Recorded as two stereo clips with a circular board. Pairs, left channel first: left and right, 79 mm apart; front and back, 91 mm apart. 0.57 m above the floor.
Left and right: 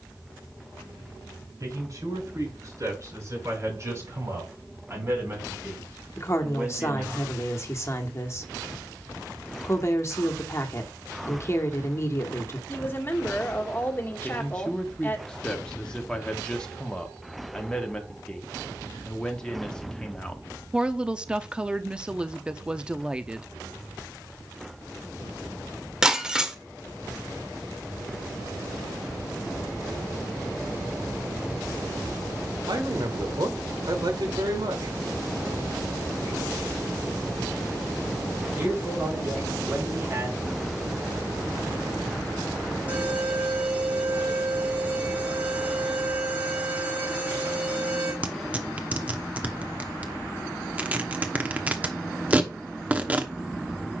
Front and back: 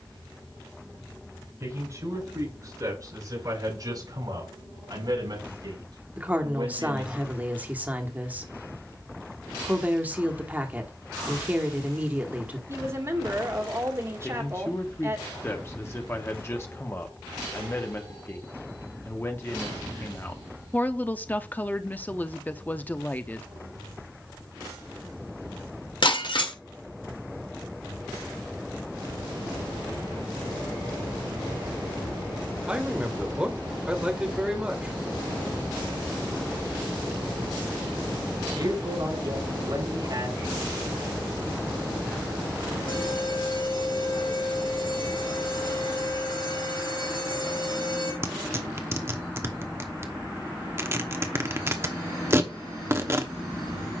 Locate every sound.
1.6 s a man speaking: 125° right, 6.5 m; by 7.2 s 160° right, 5 m
6.2 s a woman speaking: 120° left, 1.3 m
12.7 s a woman speaking: 140° left, 1.6 m
14.2 s a man speaking: 20° left, 1.0 m
20.7 s a woman speaking: 35° right, 0.6 m
26.0 s breaking glass: 10° right, 1.1 m
32.7 s a man speaking: 105° right, 1.9 m
38.5 s a man speaking: 145° right, 5.5 m
42.9 s an alarm: 20° right, 4 m
48.2 s tearing paper: 145° right, 1.0 m